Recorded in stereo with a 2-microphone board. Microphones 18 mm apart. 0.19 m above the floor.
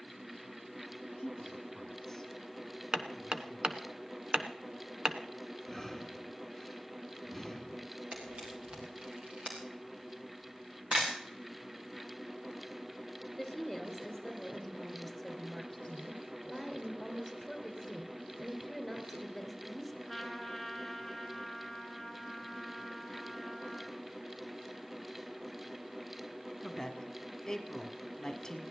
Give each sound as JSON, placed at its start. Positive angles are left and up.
{"t": 1.2, "sound": "a woman speaking", "side_deg": 20, "distance_m": 1.3}
{"t": 2.9, "sound": "hammering", "side_deg": -35, "distance_m": 1.1}
{"t": 5.7, "sound": "breathing", "side_deg": -5, "distance_m": 1.7}
{"t": 8.1, "sound": "a camera shutter", "side_deg": -55, "distance_m": 4.5}
{"t": 13.3, "sound": "a woman speaking", "side_deg": -5, "distance_m": 3.0}
{"t": 20.1, "sound": "a trumpet", "side_deg": 5, "distance_m": 2.0}
{"t": 26.6, "sound": "a woman speaking", "side_deg": 30, "distance_m": 1.4}